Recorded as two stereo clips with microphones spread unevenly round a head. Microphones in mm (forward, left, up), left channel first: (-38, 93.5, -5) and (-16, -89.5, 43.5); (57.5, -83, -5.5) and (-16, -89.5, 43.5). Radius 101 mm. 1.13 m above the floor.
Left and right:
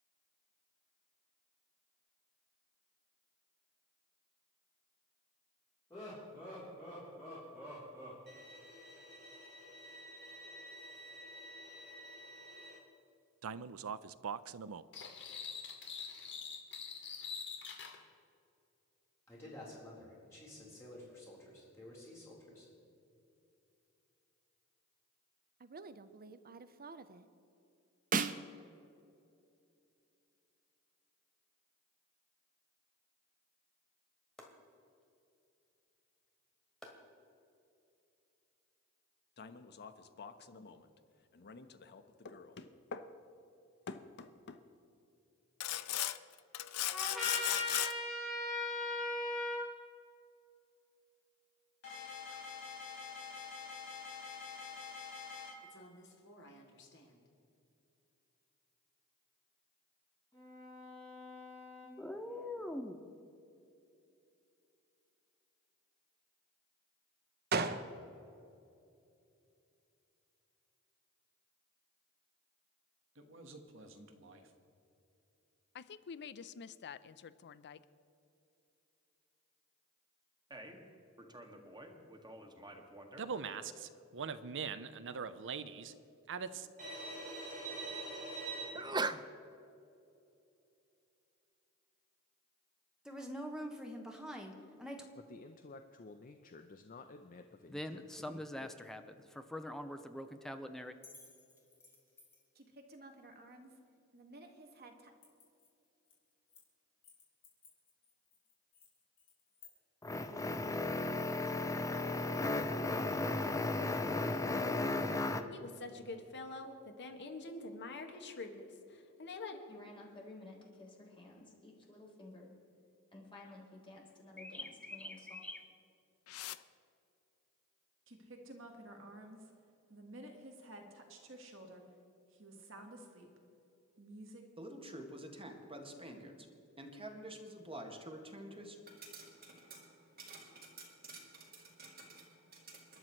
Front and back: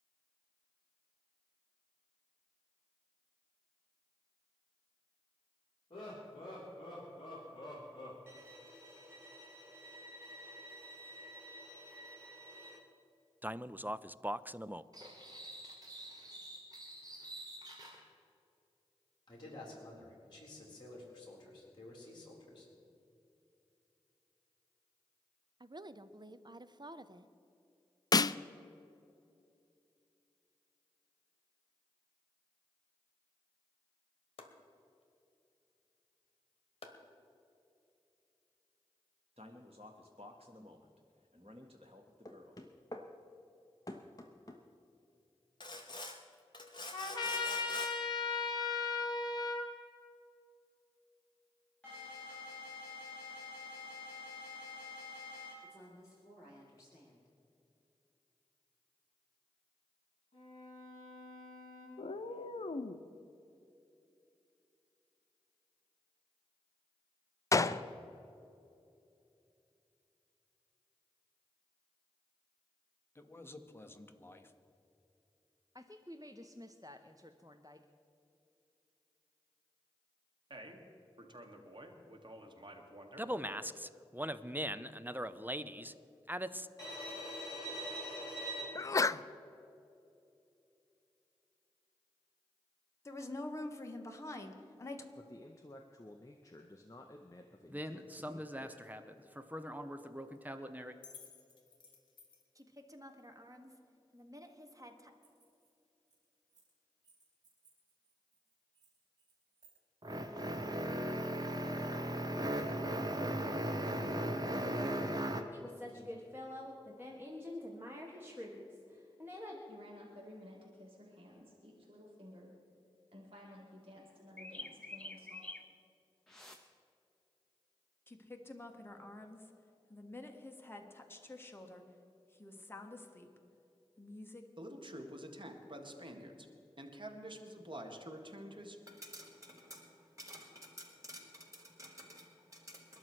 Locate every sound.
5.9 s laughter: 25° left, 3.5 m; by 8.2 s 5° right, 2.5 m
8.3 s a violin: 115° right, 3 m
13.4 s a man speaking: 95° right, 0.5 m
14.9 s cutlery clinking: 125° left, 2 m
19.3 s a man speaking: 20° left, 4 m
25.6 s a woman speaking: 120° right, 0.7 m
28.1 s a snare drum: 55° right, 0.5 m
34.4 s chopping: straight ahead, 1.7 m
39.4 s a man speaking: 125° left, 1.2 m
42.2 s knocking: 65° left, 0.7 m
45.6 s sawing: 80° left, 0.5 m
46.9 s a trumpet: 10° left, 2 m
51.8 s an alarm: 90° left, 4.5 m
55.6 s a woman speaking: 65° left, 3 m
60.3 s a violin: 15° left, 5.5 m
62.0 s a cat meowing: 10° right, 0.7 m
67.5 s a gunshot: 35° right, 0.6 m
73.2 s a man speaking: 50° right, 1.4 m
75.8 s a woman speaking: 110° left, 0.6 m
80.5 s a man speaking: 155° right, 2 m
83.2 s a man speaking: 80° right, 0.7 m
86.8 s a violin: 30° right, 5.5 m
88.8 s a sneeze: 10° right, 0.5 m
93.0 s a woman speaking: 10° left, 1.4 m
95.2 s a man speaking: 55° left, 0.6 m
97.7 s a man speaking: 55° left, 0.7 m
101.0 s keys jangling: 20° left, 2 m
102.5 s a woman speaking: 125° right, 1.9 m
105.2 s keys jangling: 120° left, 4 m
110.0 s a drill: 120° left, 0.8 m
115.5 s a woman speaking: 100° left, 1.7 m
119.7 s a woman speaking: 160° left, 4 m
124.4 s a bird: 150° right, 0.7 m
126.3 s a whoosh: 95° left, 0.5 m
128.1 s a woman speaking: 50° right, 1.6 m
134.6 s a man speaking: 150° right, 1.9 m
138.9 s a pop: 120° right, 4 m